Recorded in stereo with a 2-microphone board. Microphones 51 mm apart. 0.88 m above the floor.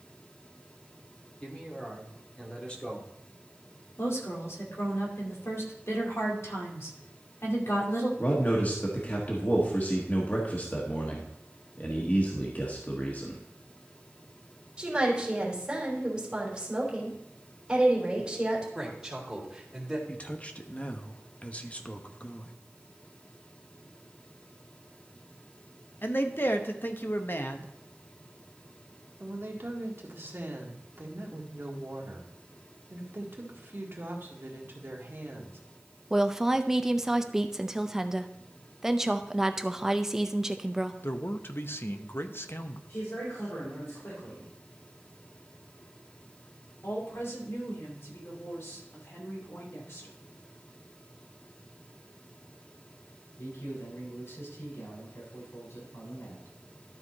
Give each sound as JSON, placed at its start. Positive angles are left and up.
{"t": 1.4, "sound": "a man speaking", "side_deg": 20, "distance_m": 1.8}
{"t": 4.0, "sound": "a woman speaking", "side_deg": 70, "distance_m": 2.5}
{"t": 8.2, "sound": "a man speaking", "side_deg": 35, "distance_m": 1.5}
{"t": 14.8, "sound": "a woman speaking", "side_deg": -20, "distance_m": 3.0}
{"t": 18.8, "sound": "a woman speaking", "side_deg": -15, "distance_m": 3.0}
{"t": 20.1, "sound": "a man speaking", "side_deg": 30, "distance_m": 0.9}
{"t": 26.0, "sound": "a man speaking", "side_deg": 50, "distance_m": 0.9}
{"t": 29.2, "sound": "a woman speaking", "side_deg": -50, "distance_m": 1.8}
{"t": 36.1, "sound": "a woman speaking", "side_deg": -10, "distance_m": 0.5}
{"t": 41.0, "sound": "a man speaking", "side_deg": 55, "distance_m": 0.7}
{"t": 42.9, "sound": "a man speaking", "side_deg": 70, "distance_m": 4.0}
{"t": 46.8, "sound": "a woman speaking", "side_deg": 65, "distance_m": 3.0}
{"t": 53.4, "sound": "a man speaking", "side_deg": 65, "distance_m": 5.5}